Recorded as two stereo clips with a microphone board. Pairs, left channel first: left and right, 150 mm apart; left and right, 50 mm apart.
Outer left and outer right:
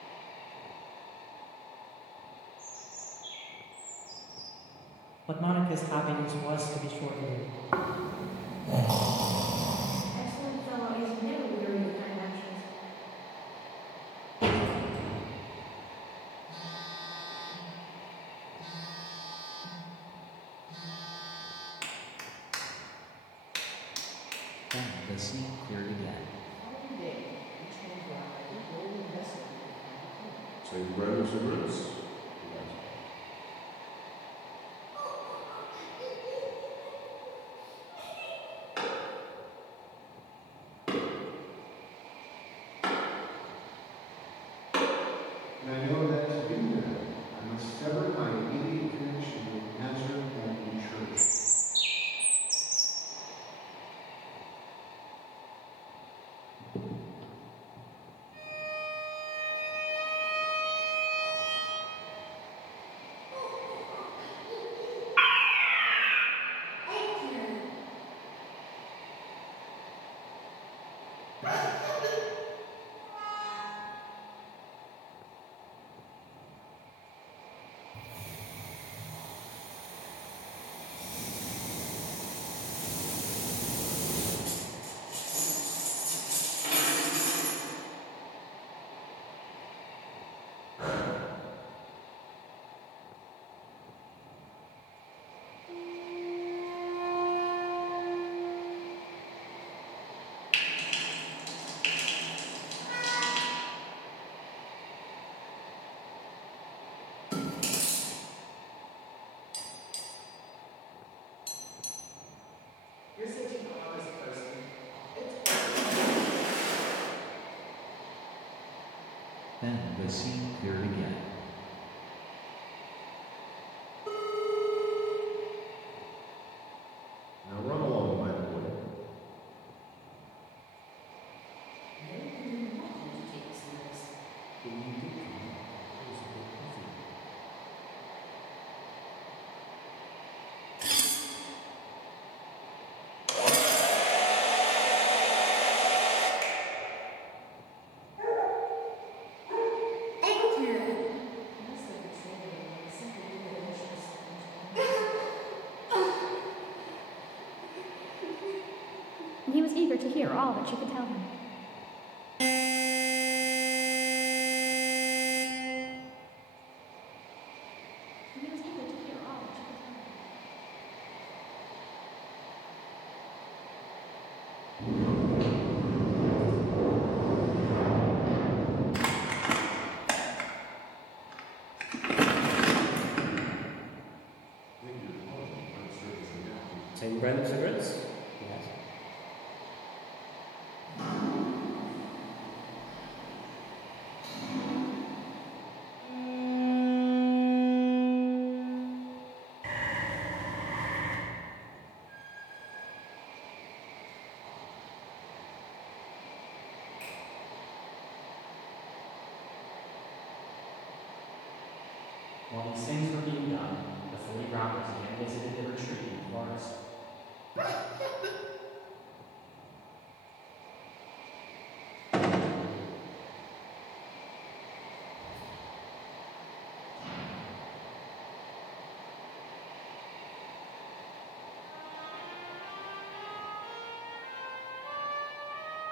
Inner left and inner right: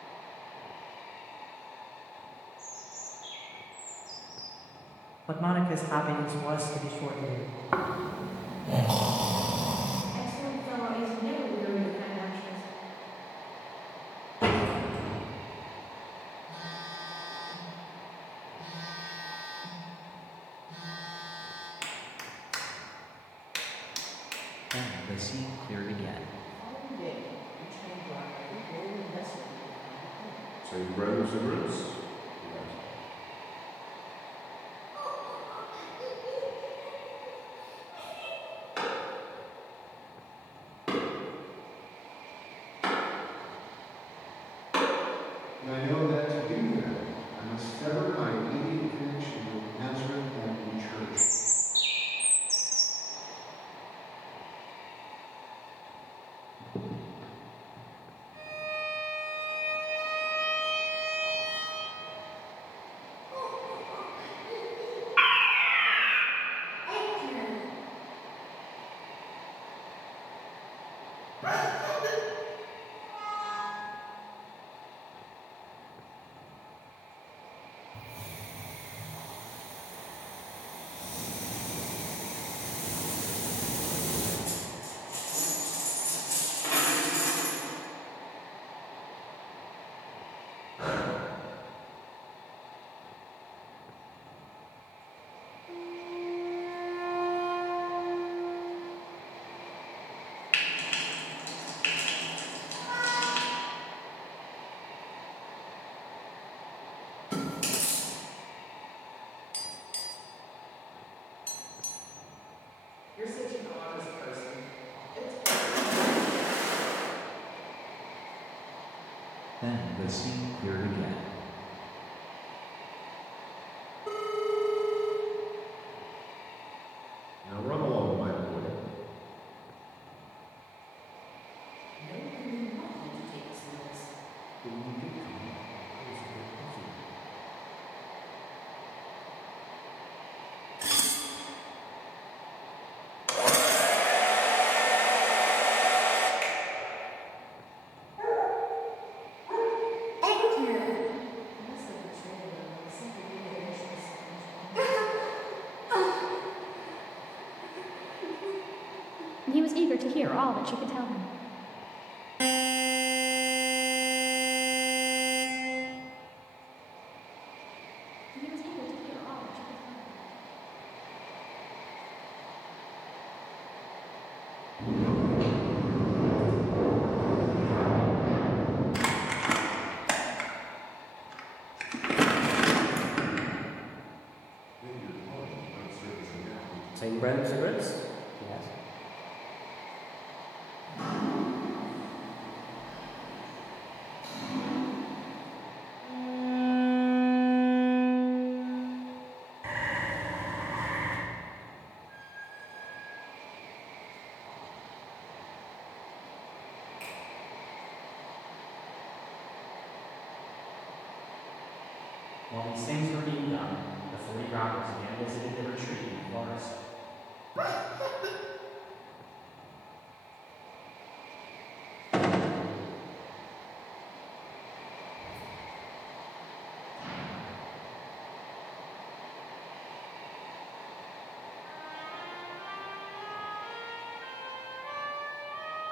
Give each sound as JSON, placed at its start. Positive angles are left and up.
{"t": 2.6, "sound": "a bird", "side_deg": -10, "distance_m": 2.5}
{"t": 5.3, "sound": "a man speaking", "side_deg": 40, "distance_m": 1.0}
{"t": 7.7, "sound": "snoring", "side_deg": -20, "distance_m": 0.6}
{"t": 10.1, "sound": "a woman speaking", "side_deg": 15, "distance_m": 3.0}
{"t": 14.4, "sound": "a door slam", "side_deg": 45, "distance_m": 2.5}
{"t": 16.5, "sound": "a phone buzzing", "side_deg": -35, "distance_m": 1.4}
{"t": 21.8, "sound": "a clap", "side_deg": 5, "distance_m": 1.4}
{"t": 24.7, "sound": "a man speaking", "side_deg": 25, "distance_m": 0.7}
{"t": 26.4, "sound": "a man speaking", "side_deg": -50, "distance_m": 2.0}
{"t": 30.6, "sound": "a man speaking", "side_deg": 40, "distance_m": 1.5}
{"t": 34.9, "sound": "laughter", "side_deg": 20, "distance_m": 2.5}
{"t": 38.8, "sound": "a clap", "side_deg": 0, "distance_m": 3.0}
{"t": 45.6, "sound": "a man speaking", "side_deg": 10, "distance_m": 3.0}
{"t": 51.2, "sound": "a bird", "side_deg": -60, "distance_m": 0.9}
{"t": 56.6, "sound": "a crack", "side_deg": 45, "distance_m": 0.6}
{"t": 58.3, "sound": "a violin", "side_deg": -70, "distance_m": 2.0}
{"t": 63.3, "sound": "laughter", "side_deg": -55, "distance_m": 1.3}
{"t": 65.2, "sound": "a fire alarm", "side_deg": 0, "distance_m": 0.8}
{"t": 66.9, "sound": "a child speaking", "side_deg": 25, "distance_m": 2.0}
{"t": 71.4, "sound": "laughter", "side_deg": 80, "distance_m": 2.5}
{"t": 73.0, "sound": "a squeak", "side_deg": -10, "distance_m": 1.6}
{"t": 77.9, "sound": "a hiss", "side_deg": 20, "distance_m": 3.0}
{"t": 84.5, "sound": "a dropped coin", "side_deg": 65, "distance_m": 2.0}
{"t": 90.8, "sound": "breathing", "side_deg": 15, "distance_m": 2.0}
{"t": 95.7, "sound": "a flute", "side_deg": -30, "distance_m": 1.0}
{"t": 100.5, "sound": "frying", "side_deg": 45, "distance_m": 1.4}
{"t": 102.7, "sound": "a squeak", "side_deg": -80, "distance_m": 0.5}
{"t": 107.3, "sound": "chewing", "side_deg": 30, "distance_m": 1.9}
{"t": 109.5, "sound": "tapping", "side_deg": 35, "distance_m": 0.8}
{"t": 113.2, "sound": "a woman speaking", "side_deg": 50, "distance_m": 3.0}
{"t": 115.5, "sound": "a splash", "side_deg": -55, "distance_m": 1.4}
{"t": 119.6, "sound": "a man speaking", "side_deg": -70, "distance_m": 0.6}
{"t": 124.1, "sound": "a phone ringing", "side_deg": 5, "distance_m": 1.8}
{"t": 127.4, "sound": "a man speaking", "side_deg": 20, "distance_m": 1.2}
{"t": 132.0, "sound": "a woman speaking", "side_deg": -50, "distance_m": 3.0}
{"t": 134.6, "sound": "a man speaking", "side_deg": 30, "distance_m": 1.0}
{"t": 140.8, "sound": "dishes clattering", "side_deg": -60, "distance_m": 0.6}
{"t": 143.3, "sound": "a hair dryer", "side_deg": 40, "distance_m": 0.6}
{"t": 146.4, "sound": "a finger snap", "side_deg": 25, "distance_m": 1.2}
{"t": 148.2, "sound": "a dog barking", "side_deg": 65, "distance_m": 2.0}
{"t": 150.2, "sound": "a child speaking", "side_deg": -85, "distance_m": 0.9}
{"t": 151.6, "sound": "a woman speaking", "side_deg": 20, "distance_m": 1.4}
{"t": 154.8, "sound": "a gasp", "side_deg": -45, "distance_m": 1.0}
{"t": 159.5, "sound": "a woman speaking", "side_deg": 10, "distance_m": 0.5}
{"t": 162.4, "sound": "a buzzer", "side_deg": -40, "distance_m": 0.7}
{"t": 168.3, "sound": "a woman speaking", "side_deg": 0, "distance_m": 1.1}
{"t": 174.8, "sound": "snoring", "side_deg": -40, "distance_m": 3.0}
{"t": 178.9, "sound": "crumpling", "side_deg": -10, "distance_m": 0.9}
{"t": 184.8, "sound": "a man speaking", "side_deg": 30, "distance_m": 2.5}
{"t": 187.0, "sound": "a man speaking", "side_deg": 65, "distance_m": 0.8}
{"t": 190.9, "sound": "dripping", "side_deg": 40, "distance_m": 2.0}
{"t": 196.0, "sound": "a violin", "side_deg": 30, "distance_m": 2.0}
{"t": 199.6, "sound": "a bird", "side_deg": -50, "distance_m": 1.5}
{"t": 202.1, "sound": "a squeak", "side_deg": -5, "distance_m": 2.5}
{"t": 207.0, "sound": "a finger snap", "side_deg": 10, "distance_m": 2.5}
{"t": 212.5, "sound": "a man speaking", "side_deg": 35, "distance_m": 1.7}
{"t": 217.6, "sound": "laughter", "side_deg": -70, "distance_m": 0.9}
{"t": 222.1, "sound": "a gunshot", "side_deg": 0, "distance_m": 0.5}
{"t": 225.2, "sound": "whispering", "side_deg": 5, "distance_m": 2.5}
{"t": 227.0, "sound": "an explosion", "side_deg": -40, "distance_m": 2.0}
{"t": 231.6, "sound": "a trumpet", "side_deg": -30, "distance_m": 1.7}